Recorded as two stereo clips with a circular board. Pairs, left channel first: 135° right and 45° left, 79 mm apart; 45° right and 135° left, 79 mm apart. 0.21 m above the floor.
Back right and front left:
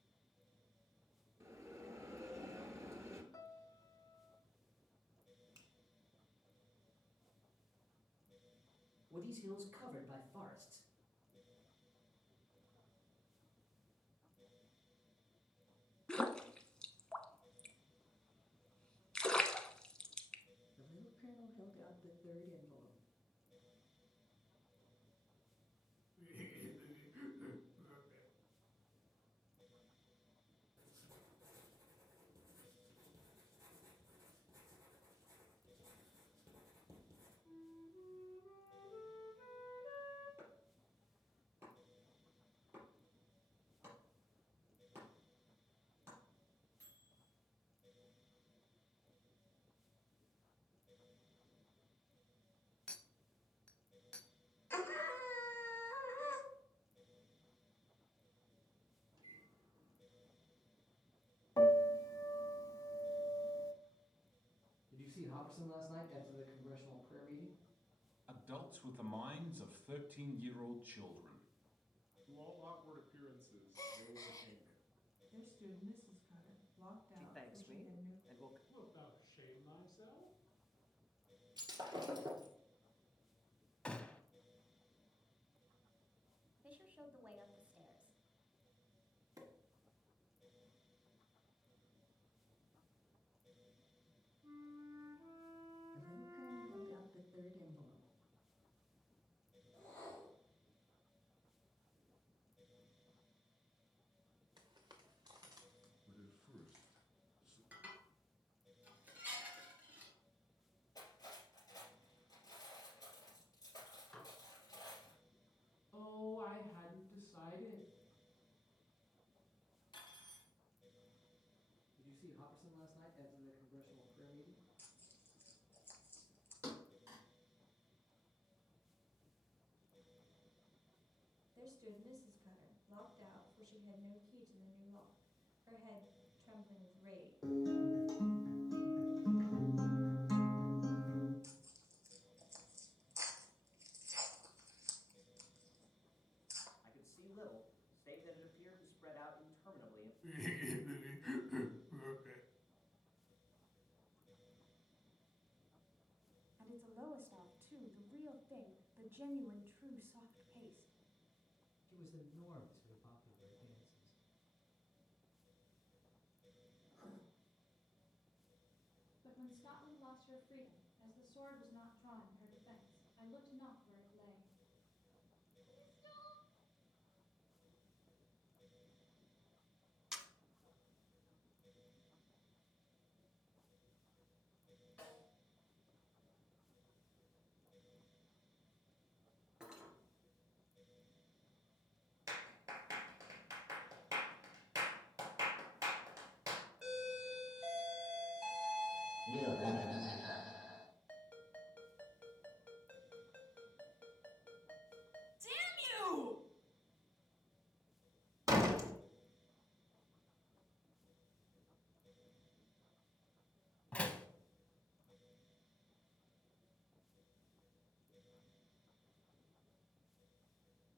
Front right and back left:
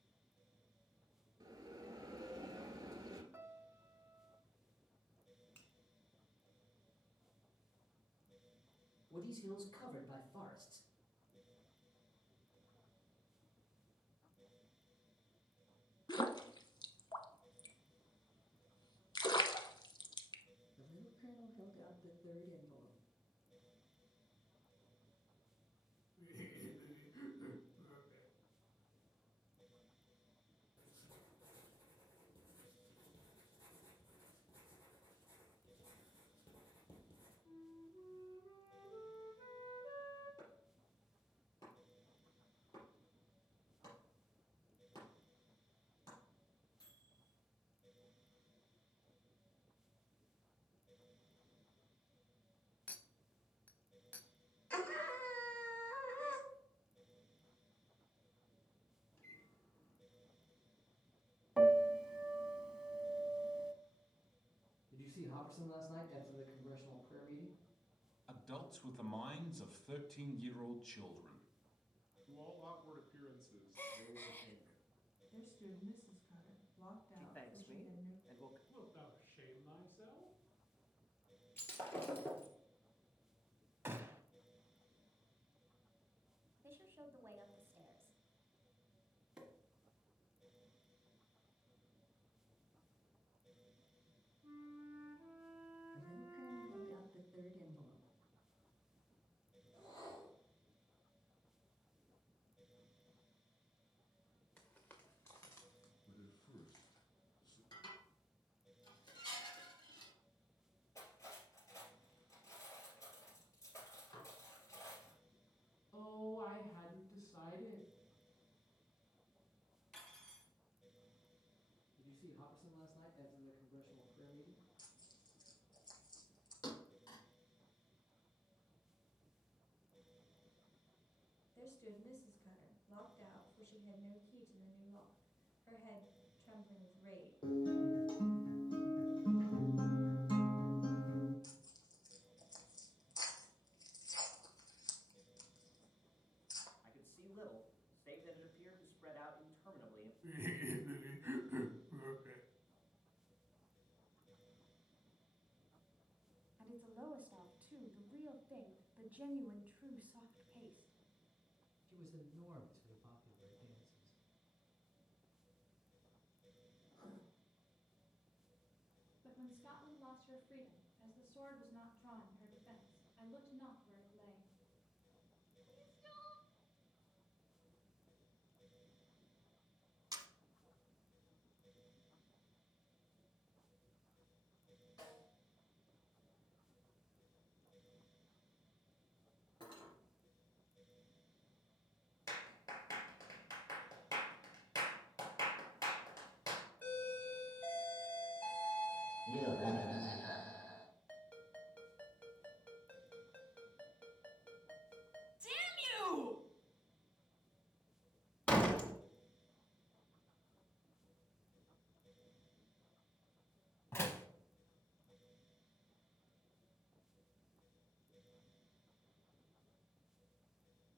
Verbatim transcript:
Were these hills covered by forests? The little panel held out the third envelope. Did you see Hopperson last night after the congressional prayer meeting? Adults with the minds of thirteen-year-old children. To all awkward appearances, they overcame it. Their student, Missus Cutter, locked out. She thanks me and will... Wilt thou shame thyself? Fisher showed the way up the stairs. Third envelope. But at first, oh, I hadn't decided. Did you see Hopperson last night after the congressional prayer meeting? There stood Missus Cutter, locked out, for she had no key to the new lock, her head trembling with rage. I could see little, save that it appeared to spread out interminably. And it's a Lowestoft, too, the real thing, the genuine, true, soft paste. It was enormously popular at dances. But when Scotland lost her freedom, as the sword was not drawn in her defense, I looked not where it lay. Damn you!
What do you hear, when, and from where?
1.4 s a bell: 95° left, 1.1 m
3.3 s a piano: 170° right, 0.7 m
5.5 s a finger snap: 15° left, 1.7 m
9.1 s a man speaking: 15° right, 4 m
16.1 s a splash: 55° right, 0.6 m
20.8 s a woman speaking: 65° right, 1.8 m
26.2 s laughter: 20° right, 2.5 m
30.8 s writing: 5° right, 3 m
37.5 s a flute: 70° right, 2 m
40.4 s chopping: 15° right, 4 m
46.8 s a microwave: 70° right, 4 m
52.9 s a clink: 80° right, 0.6 m
54.7 s a scream: 100° right, 1.4 m
59.2 s a microwave: 15° left, 1.7 m
61.6 s a piano: 150° right, 0.7 m
64.9 s a man speaking: 60° right, 2.5 m
68.3 s a man speaking: 35° left, 1.0 m
72.3 s a man speaking: 40° left, 1.2 m
73.8 s a gasp: 105° right, 0.5 m
75.3 s a woman speaking: straight ahead, 1.8 m
77.2 s a man speaking: 60° right, 0.9 m
78.7 s a man speaking: 105° right, 2.5 m
81.6 s breaking glass: 15° left, 1.7 m
83.8 s a gunshot: 160° left, 0.7 m
86.6 s a woman speaking: 105° left, 1.1 m
89.4 s a pop: 55° left, 1.4 m
94.4 s a flute: 70° left, 1.7 m
95.9 s a woman speaking: 55° left, 2 m
99.7 s a whoosh: 65° right, 3.5 m
104.6 s footsteps: 20° left, 1.7 m; by 107.0 s 5° right, 4 m
106.1 s a man speaking: 40° right, 2 m
107.7 s dishes clattering: 25° right, 2.5 m
111.0 s cutlery clinking: 95° right, 3 m
114.1 s dishes clattering: 55° right, 1.7 m
115.9 s a woman speaking: 75° right, 2 m
119.9 s cutlery clinking: 125° right, 3 m
122.0 s a man speaking: 50° right, 3 m
124.8 s tearing paper: 70° right, 1.6 m
126.6 s a thud: 15° right, 4 m
131.6 s a woman speaking: 5° left, 3 m
137.4 s a guitar: 45° right, 3 m
141.4 s tearing paper: 10° right, 1.0 m
146.8 s a man speaking: 100° right, 1.6 m
150.2 s laughter: 135° left, 1.0 m
156.6 s a woman speaking: 80° left, 1.1 m
161.9 s a man speaking: 150° right, 1.5 m
166.9 s writing: 50° right, 3 m
169.2 s a woman speaking: 105° right, 3 m
175.7 s crying: 130° right, 0.9 m
180.1 s a camera shutter: 130° left, 1.0 m
185.0 s a snare drum: 65° right, 3 m
189.6 s cutlery clinking: 35° right, 2.5 m
192.3 s a clap: 5° right, 3 m
196.8 s a doorbell: 30° right, 1.6 m
201.1 s a ringtone: 95° right, 1.0 m
205.4 s a shout: 65° left, 1.1 m
208.5 s a door slam: 20° left, 1.6 m
213.9 s a door slam: 75° right, 0.7 m